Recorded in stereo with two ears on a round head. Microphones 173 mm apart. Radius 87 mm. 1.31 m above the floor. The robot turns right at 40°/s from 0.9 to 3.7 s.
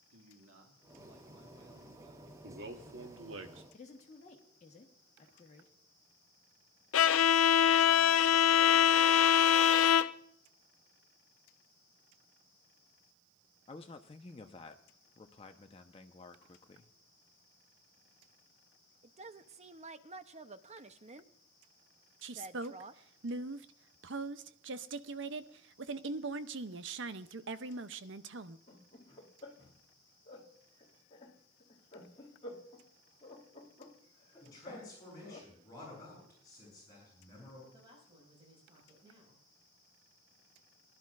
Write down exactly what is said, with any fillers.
Do you not like my well? The well-formed legs. It isn't too late, is it? I queried. I was not thinking of that, replied Madame Danglars quickly. It doesn't seem like much of a punishment. She spoke, Trot. moved, posed, gesticulated, with an inborn genius shining through every motion and tone. The transformation brought about since that memorable... The last one was in his pocket now.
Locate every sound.
0.1 s a man speaking: 85° right, 1.8 m; by 2.4 s 25° right, 1.8 m
2.4 s a man speaking: 125° right, 1.2 m; by 3.6 s 75° right, 1.2 m
3.7 s a woman speaking: 40° left (ahead or behind), 1.3 m
6.9 s a violin: 75° left (ahead or behind), 0.5 m
13.7 s a man speaking: 30° left (ahead or behind), 0.9 m
19.0 s a woman speaking: 35° right (ahead or behind), 0.7 m
22.2 s a woman speaking: 65° right (ahead or behind), 0.6 m
28.7 s laughter: 30° left (ahead or behind), 2.5 m
34.4 s a man speaking: 20° left (ahead or behind), 7.5 m
37.7 s a woman speaking: 25° right (ahead or behind), 5.5 m